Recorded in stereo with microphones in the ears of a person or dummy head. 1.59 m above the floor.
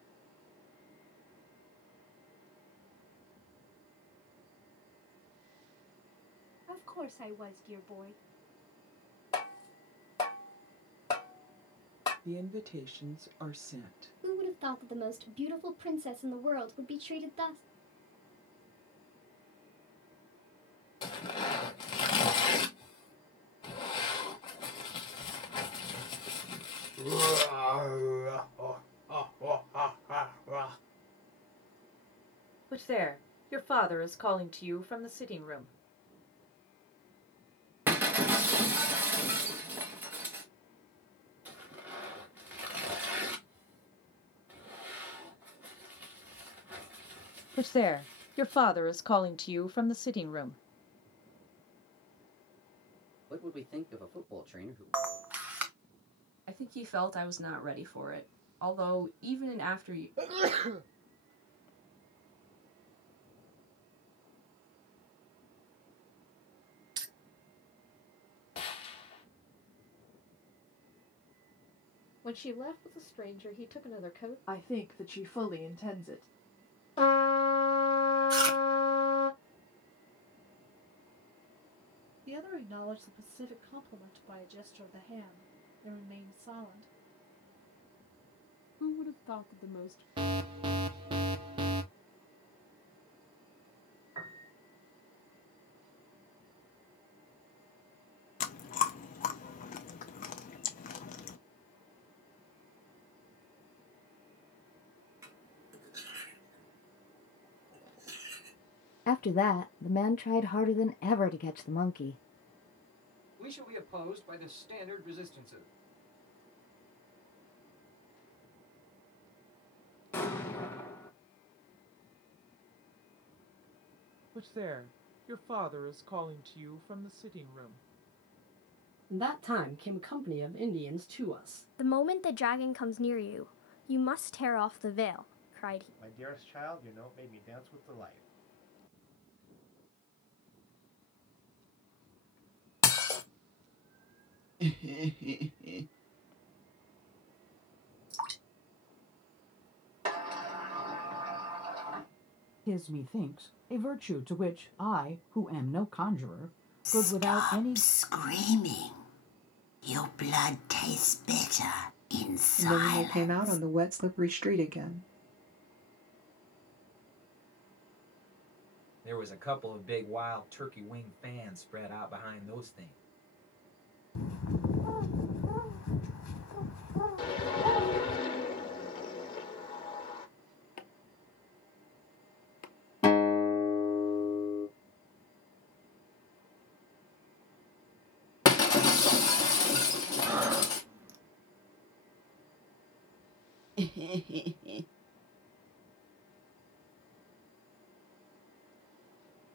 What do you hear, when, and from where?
6.7 s a woman speaking: 10° right (ahead or behind), 3 m
9.3 s tapping: 20° left (ahead or behind), 1.6 m
12.2 s a woman speaking: 15° right (ahead or behind), 1.6 m
14.2 s a woman speaking: 35° right (ahead or behind), 2.5 m
21.0 s tearing paper: 25° left (ahead or behind), 0.9 m
27.0 s laughter: 5° right (ahead or behind), 3 m
32.7 s a woman speaking: 10° left (ahead or behind), 1.4 m
37.9 s breaking glass: 10° right (ahead or behind), 1.1 m
41.5 s tearing paper: 10° right (ahead or behind), 1.8 m
47.6 s a woman speaking: 20° left (ahead or behind), 0.6 m
53.3 s a man speaking: 5° right (ahead or behind), 2.5 m
54.9 s a camera shutter: 10° right (ahead or behind), 0.7 m
56.5 s a woman speaking: 75° right (ahead or behind), 1.4 m
60.2 s a sneeze: 35° right (ahead or behind), 0.5 m
67.0 s keys jangling: 25° right (ahead or behind), 0.6 m
68.5 s a gunshot: 30° left (ahead or behind), 0.9 m
72.2 s a woman speaking: 20° left (ahead or behind), 1.2 m
74.5 s a woman speaking: 10° left (ahead or behind), 1.0 m
77.0 s a trumpet: 30° left (ahead or behind), 1.6 m
78.3 s chewing: 25° right (ahead or behind), 0.7 m
82.3 s a woman speaking: 40° right (ahead or behind), 3.5 m
88.8 s a woman speaking: 75° left (ahead or behind), 0.7 m
90.2 s an alarm: 25° right (ahead or behind), 1.0 m
94.2 s a piano: 20° right (ahead or behind), 2.5 m
98.4 s chewing: 35° left (ahead or behind), 0.5 m
105.2 s cutlery clinking: 20° right (ahead or behind), 1.6 m
109.1 s a woman speaking: 45° left (ahead or behind), 0.6 m
113.4 s a man speaking: 35° right (ahead or behind), 3.5 m
120.1 s an explosion: 10° left (ahead or behind), 0.8 m
124.3 s a woman speaking: 25° right (ahead or behind), 0.7 m
129.1 s a man speaking: 25° right (ahead or behind), 1.5 m
131.8 s a woman speaking: 60° left (ahead or behind), 0.5 m
136.0 s a man speaking: centre (ahead or behind), 2 m
142.8 s dishes clattering: 20° left (ahead or behind), 0.7 m
144.6 s laughter: 30° right (ahead or behind), 1.8 m
148.1 s dripping: 50° right (ahead or behind), 1.7 m
150.1 s a sliding door: 30° right (ahead or behind), 1.9 m
152.7 s a woman speaking: centre (ahead or behind), 0.7 m
156.8 s whispering: 75° left (ahead or behind), 0.7 m
162.6 s a woman speaking: 35° right (ahead or behind), 1.2 m
169.0 s a man speaking: 10° right (ahead or behind), 3 m
174.2 s a bird: 80° left, 1.0 m
177.2 s a whoosh: 25° left (ahead or behind), 1.0 m
180.8 s chopping: 45° left (ahead or behind), 0.8 m
183.0 s a guitar: 20° left (ahead or behind), 1.7 m
188.4 s breaking glass: 20° left (ahead or behind), 1.3 m
190.2 s breathing: 15° right (ahead or behind), 0.5 m
193.8 s laughter: 25° right (ahead or behind), 1.0 m